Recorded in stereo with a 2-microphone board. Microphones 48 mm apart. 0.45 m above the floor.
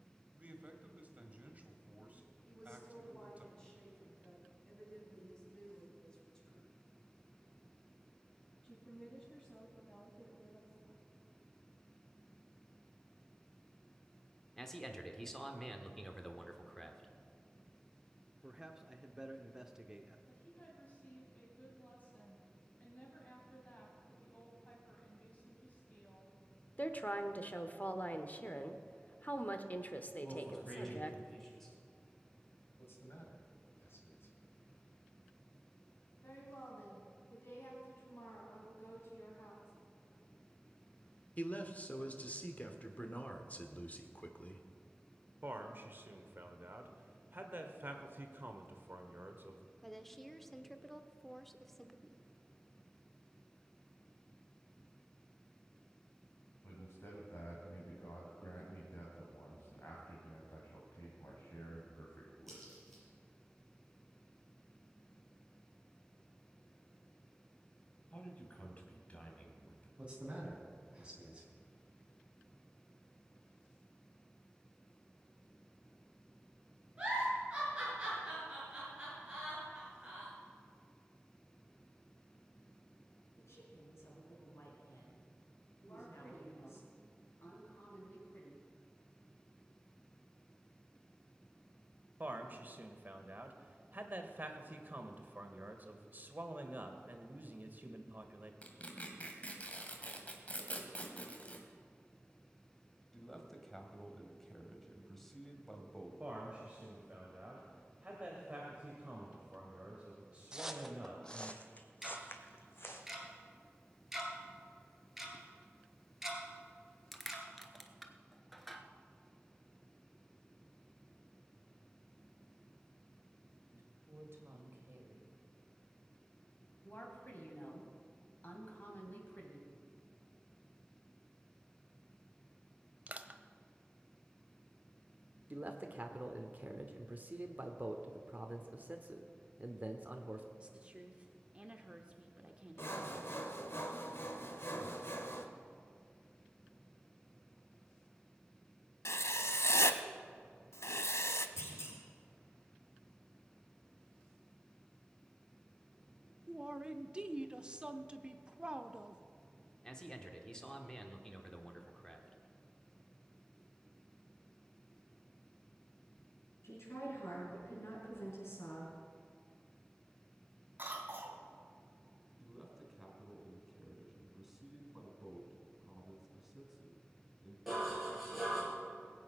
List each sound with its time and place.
0.4 s a man speaking: 30° right (ahead or behind), 1.8 m
2.5 s a woman speaking: 15° left (ahead or behind), 4 m
8.6 s a woman speaking: 25° left (ahead or behind), 3.5 m
14.6 s a man speaking: 5° left (ahead or behind), 1.3 m
18.4 s a man speaking: 15° right (ahead or behind), 0.7 m
20.3 s a woman speaking: 35° left (ahead or behind), 3.5 m
26.8 s a woman speaking: 35° left (ahead or behind), 0.9 m
30.2 s a man speaking: 5° left (ahead or behind), 3.5 m
32.8 s a man speaking: 55° left (ahead or behind), 2.5 m
36.2 s a woman speaking: 60° left (ahead or behind), 4 m
41.4 s a man speaking: 30° left (ahead or behind), 1.2 m
45.4 s a man speaking: 50° right (ahead or behind), 1.4 m
49.8 s a woman speaking: 5° left (ahead or behind), 0.8 m
56.6 s a man speaking: 60° left (ahead or behind), 2.5 m
62.5 s a crack: centre (ahead or behind), 6.5 m
68.1 s a man speaking: 30° left (ahead or behind), 2.5 m
70.0 s a man speaking: 25° right (ahead or behind), 4 m
77.0 s a giggle: 20° right (ahead or behind), 6 m
83.4 s a woman speaking: 65° left (ahead or behind), 4.5 m
85.8 s a woman speaking: 70° left (ahead or behind), 4.5 m
92.2 s a man speaking: 40° right (ahead or behind), 1.5 m
98.6 s tearing paper: 30° left (ahead or behind), 1.7 m
103.1 s a man speaking: 5° left (ahead or behind), 1.9 m
106.2 s a man speaking: 30° right (ahead or behind), 1.9 m
110.5 s footsteps: 15° right (ahead or behind), 0.9 m; by 113.0 s 60° left (ahead or behind), 1.8 m
112.0 s ticking: 5° right (ahead or behind), 2.5 m
117.1 s crushing: centre (ahead or behind), 1.1 m
123.7 s a woman speaking: 55° right (ahead or behind), 2.5 m
126.8 s a woman speaking: 40° left (ahead or behind), 2.5 m
133.1 s crushing: 35° right (ahead or behind), 0.7 m
135.5 s a man speaking: 35° right (ahead or behind), 1.0 m
140.6 s a woman speaking: 25° right (ahead or behind), 0.9 m
142.8 s sawing: 60° left (ahead or behind), 1.2 m
149.1 s writing: 80° left, 0.7 m
151.6 s a clunk: 75° left (ahead or behind), 5.5 m
156.5 s a man speaking: 20° right (ahead or behind), 0.7 m
159.8 s a man speaking: 15° left (ahead or behind), 1.3 m
166.6 s a woman speaking: 65° left (ahead or behind), 5.5 m
170.8 s a cough: 45° right (ahead or behind), 2.5 m
172.4 s a man speaking: 5° right (ahead or behind), 3.5 m
177.7 s dishes clattering: 5° right (ahead or behind), 5 m